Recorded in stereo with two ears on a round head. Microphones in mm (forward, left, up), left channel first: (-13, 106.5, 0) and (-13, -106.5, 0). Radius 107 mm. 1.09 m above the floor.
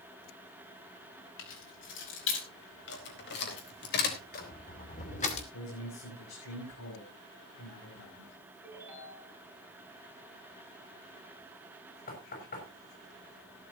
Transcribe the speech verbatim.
It was in some extreme cold in Alabama.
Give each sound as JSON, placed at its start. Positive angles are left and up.
{"t": 1.4, "sound": "keys jangling", "side_deg": 55, "distance_m": 5.5}
{"t": 5.5, "sound": "a man speaking", "side_deg": 65, "distance_m": 7.5}
{"t": 8.6, "sound": "a ringtone", "side_deg": -10, "distance_m": 7.0}
{"t": 12.1, "sound": "knocking", "side_deg": 40, "distance_m": 6.0}